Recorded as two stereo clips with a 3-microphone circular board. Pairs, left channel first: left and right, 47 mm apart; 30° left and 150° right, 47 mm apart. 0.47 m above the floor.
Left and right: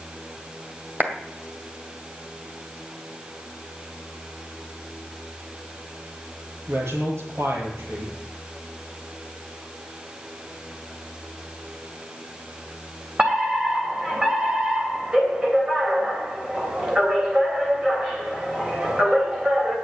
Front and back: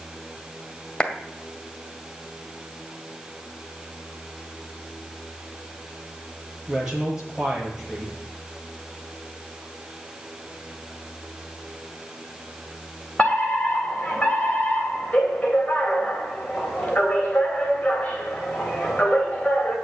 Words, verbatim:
Reginald quietly.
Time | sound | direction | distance
1.0 | a clap | 40° right | 2 m
6.7 | a man speaking | 70° right | 8.5 m
13.2 | a fire alarm | 25° right | 3.5 m